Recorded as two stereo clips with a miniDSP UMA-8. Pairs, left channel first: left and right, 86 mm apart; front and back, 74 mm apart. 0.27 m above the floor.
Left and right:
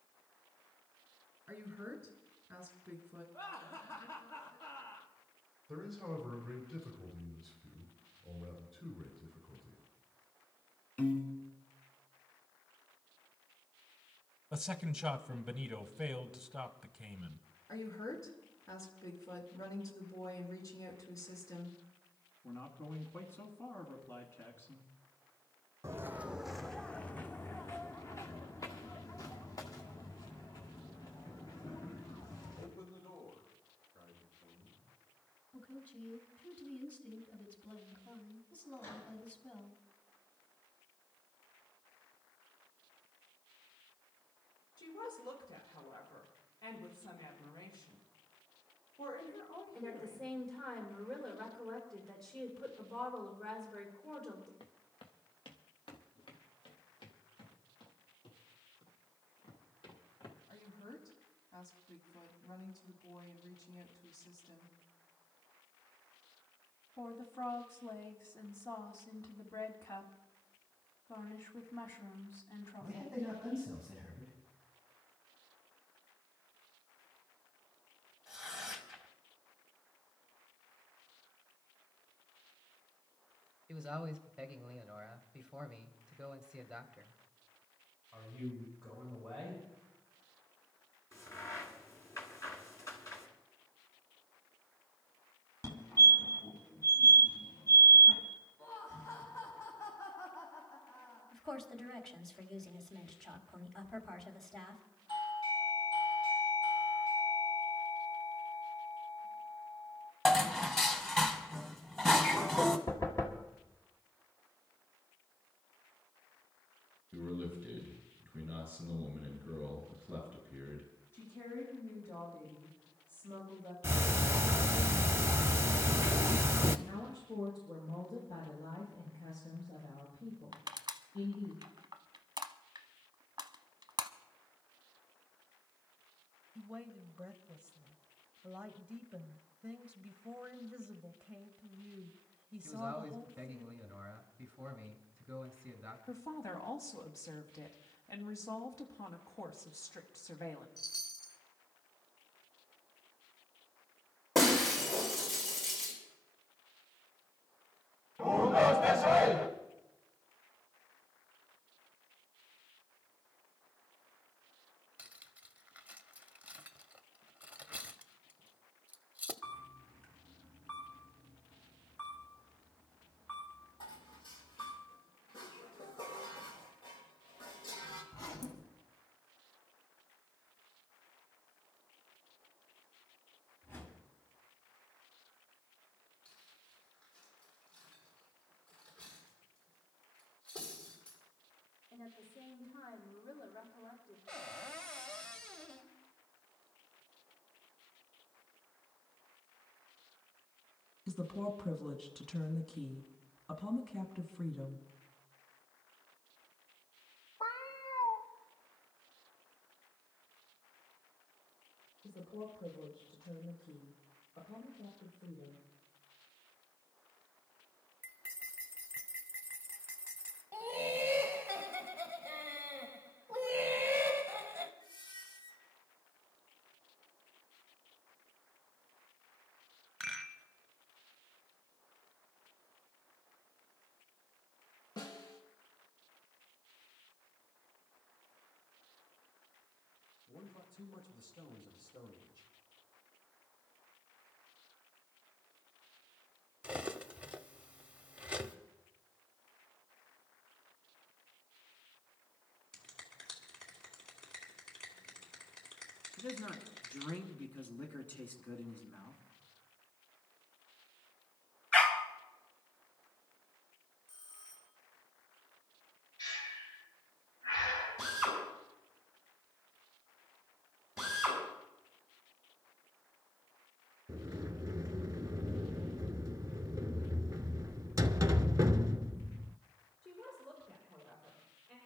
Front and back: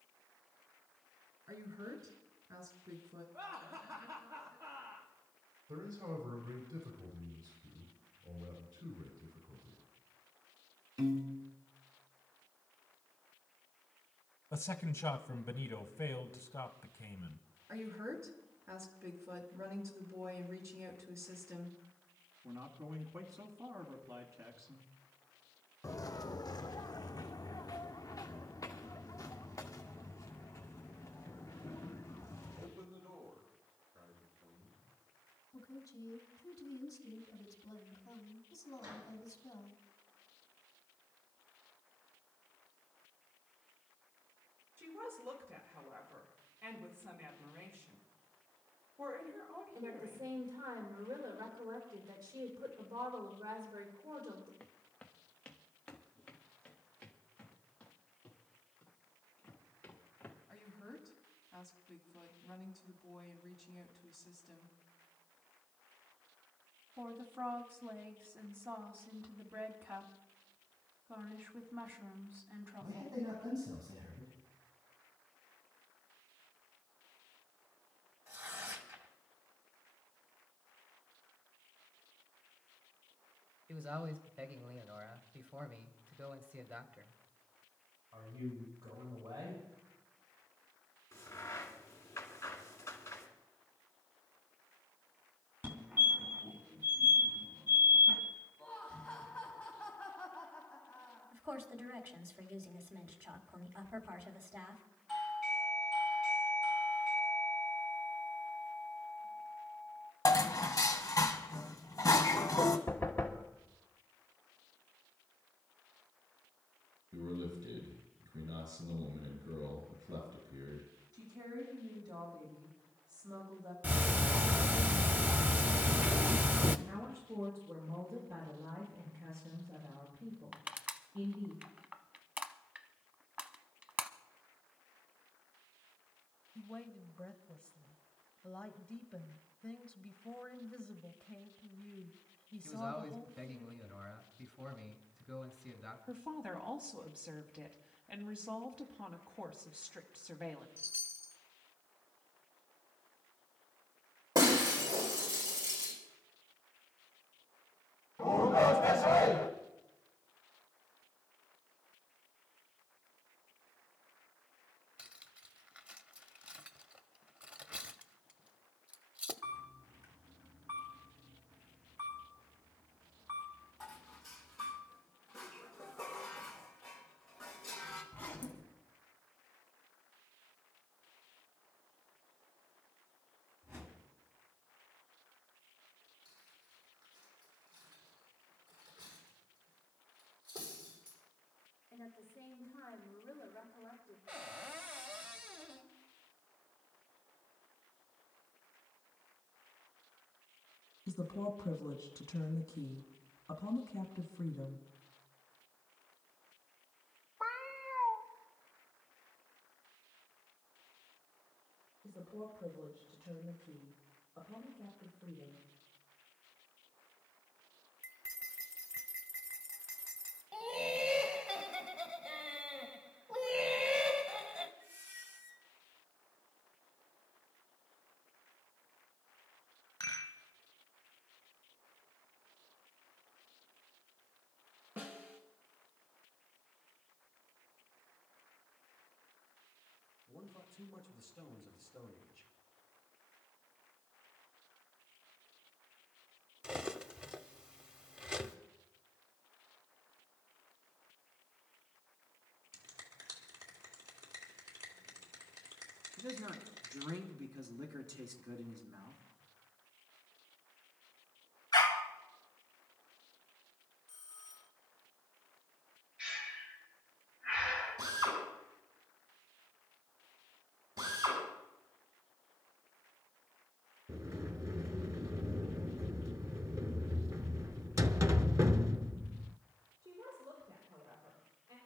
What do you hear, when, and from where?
1.5 s a woman speaking: 160° right, 3.5 m
3.3 s laughter: 145° left, 3.5 m
5.7 s a man speaking: straight behind, 4 m
11.0 s a piano: 160° left, 1.5 m
14.5 s a man speaking: 10° right, 1.1 m
17.7 s a woman speaking: 135° left, 4 m
22.4 s a man speaking: 145° left, 2.5 m
25.8 s footsteps: 40° right, 0.5 m; by 32.7 s 50° left, 3.5 m
32.6 s a man speaking: 140° left, 8.5 m
35.5 s a woman speaking: 20° left, 2.5 m
38.8 s a microwave: 150° left, 9.5 m
44.8 s a woman speaking: 125° left, 5 m
49.8 s a woman speaking: 175° left, 5.5 m
54.6 s footsteps: 80° left, 1.6 m; by 60.4 s 70° left, 5 m
60.5 s a woman speaking: 90° left, 2 m
67.0 s a woman speaking: 135° left, 2 m
72.8 s a man speaking: 170° right, 8 m
78.3 s tearing paper: 170° right, 1.9 m
83.7 s a man speaking: 155° right, 1.1 m
88.1 s a man speaking: 175° left, 9.5 m
91.1 s a crack: 45° left, 2.5 m
95.6 s a fire alarm: 125° left, 2.5 m
98.6 s laughter: 65° left, 1.5 m
101.3 s a woman speaking: 170° left, 1.7 m
105.1 s a doorbell: 90° left, 4.5 m
110.2 s dishes clattering: 5° left, 1.5 m
112.9 s knocking: 50° left, 1.9 m
117.1 s a man speaking: 165° right, 8 m
121.1 s a woman speaking: 155° left, 10 m
123.8 s ticking: 130° right, 0.6 m
126.9 s a woman speaking: 130° left, 6.5 m
130.5 s crushing: 110° right, 0.8 m
136.6 s a woman speaking: 40° right, 1.1 m
142.6 s a man speaking: 105° right, 1.5 m
146.1 s a woman speaking: 115° left, 1.7 m
150.8 s a chime: 125° left, 1.0 m
154.3 s breaking glass: straight behind, 5.5 m
158.2 s a shout: 5° right, 1.3 m
165.0 s cutlery clinking: 130° right, 0.5 m
169.4 s a camera shutter: 170° left, 3 m
173.8 s dishes clattering: 90° left, 8.5 m
178.1 s a zipper: 60° left, 1.8 m
183.6 s a whoosh: 145° left, 2 m
186.2 s cutlery clinking: 170° left, 8 m
191.9 s a woman speaking: 55° left, 5 m
194.3 s a cupboard door: 150° left, 1.6 m
201.1 s a woman speaking: 5° left, 2 m
207.4 s a cat meowing: 95° left, 1.0 m
212.0 s a woman speaking: 100° left, 6.5 m
218.0 s cutlery clinking: 150° right, 0.9 m
220.5 s laughter: 120° right, 1.2 m
224.8 s a squeak: 120° left, 2 m
230.0 s a rattle: 5° left, 1.3 m
235.0 s a snare drum: 115° left, 2.5 m
240.3 s a man speaking: 90° left, 5.5 m
246.6 s cutlery clinking: 125° right, 0.7 m
252.7 s a finger snap: 170° left, 2.5 m
256.2 s a man speaking: 160° left, 2.5 m
261.7 s a dog barking: 15° left, 1.9 m
264.1 s a bell: 85° left, 6 m
266.2 s breathing: 105° left, 3.5 m
268.0 s a drill: 170° right, 8.5 m
274.1 s a sliding door: 135° right, 0.6 m
280.0 s a woman speaking: 175° left, 6.5 m